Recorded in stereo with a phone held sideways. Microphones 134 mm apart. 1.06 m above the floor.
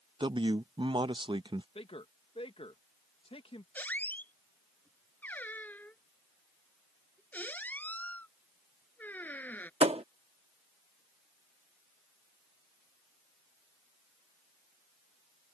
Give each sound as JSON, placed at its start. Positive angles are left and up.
{"t": 0.2, "sound": "a man speaking", "side_deg": -35}
{"t": 1.8, "sound": "a man speaking", "side_deg": 45}
{"t": 3.8, "sound": "a squeak", "side_deg": 15}
{"t": 9.8, "sound": "a thud", "side_deg": -50}